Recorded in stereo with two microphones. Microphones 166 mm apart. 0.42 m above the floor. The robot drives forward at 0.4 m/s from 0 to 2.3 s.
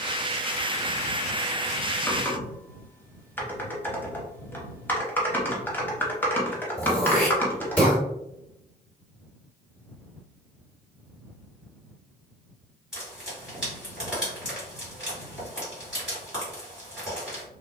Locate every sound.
2.1 s typing on a keyboard: 15° left (ahead or behind), 0.5 m; by 7.8 s 10° left (ahead or behind), 0.6 m
6.8 s throat clearing: 10° left (ahead or behind), 1.9 m
12.9 s frying: 5° right (ahead or behind), 1.8 m